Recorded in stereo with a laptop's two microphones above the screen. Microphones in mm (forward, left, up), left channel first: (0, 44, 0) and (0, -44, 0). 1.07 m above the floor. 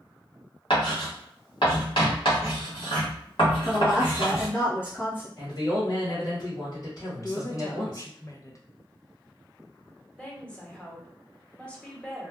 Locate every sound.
0.7 s writing: 80° left, 1.6 m
3.6 s a woman speaking: 25° left (ahead or behind), 1.3 m
5.4 s a man speaking: 50° left (ahead or behind), 1.2 m
7.2 s a woman speaking: 35° left (ahead or behind), 0.6 m
10.2 s a woman speaking: 15° left (ahead or behind), 1.2 m